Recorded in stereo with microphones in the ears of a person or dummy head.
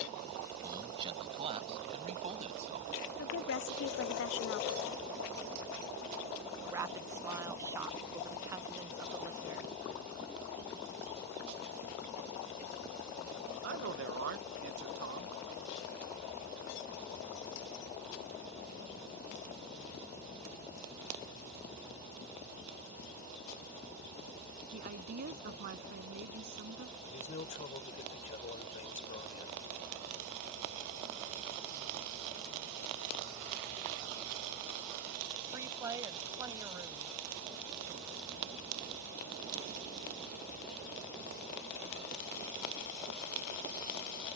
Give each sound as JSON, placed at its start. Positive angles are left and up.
{"t": 0.6, "sound": "a man speaking", "side_deg": -25}
{"t": 3.2, "sound": "a woman speaking", "side_deg": 70}
{"t": 6.6, "sound": "a woman speaking", "side_deg": -15}
{"t": 13.6, "sound": "a man speaking", "side_deg": -65}
{"t": 24.7, "sound": "a woman speaking", "side_deg": -50}
{"t": 27.1, "sound": "a man speaking", "side_deg": 40}
{"t": 35.5, "sound": "a woman speaking", "side_deg": -15}